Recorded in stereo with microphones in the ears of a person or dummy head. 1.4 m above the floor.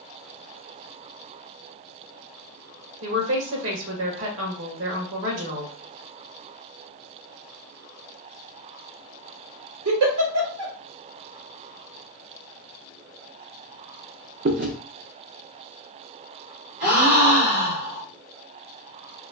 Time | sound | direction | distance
3.0 | a woman speaking | 70° right (ahead or behind) | 1.6 m
9.8 | a giggle | 80° right | 1.6 m
14.4 | chewing | 40° right (ahead or behind) | 0.5 m
16.8 | a gasp | 45° right (ahead or behind) | 2.5 m